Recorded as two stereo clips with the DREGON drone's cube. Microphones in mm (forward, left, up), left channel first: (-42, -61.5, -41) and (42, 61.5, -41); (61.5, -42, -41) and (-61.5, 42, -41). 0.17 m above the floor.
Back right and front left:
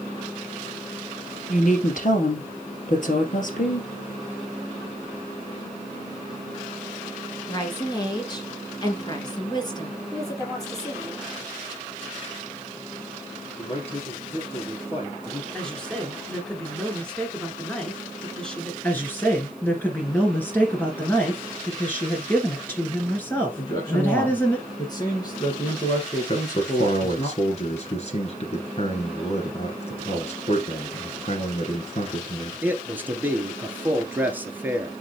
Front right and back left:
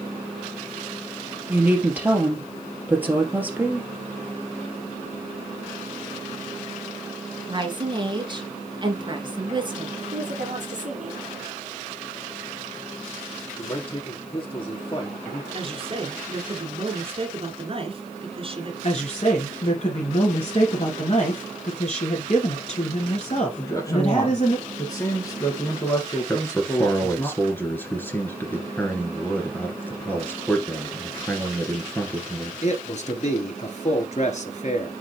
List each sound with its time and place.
1.5 s a woman speaking: 140° right, 2.5 m
7.5 s a woman speaking: 170° right, 1.9 m
10.0 s a woman speaking: 170° left, 4 m
13.6 s a man speaking: 80° right, 2.5 m
15.5 s a woman speaking: 155° left, 2 m
18.8 s a woman speaking: 50° right, 2 m
23.6 s a man speaking: 85° right, 1.9 m
26.3 s a man speaking: 105° right, 2 m
32.6 s a man speaking: 20° right, 1.7 m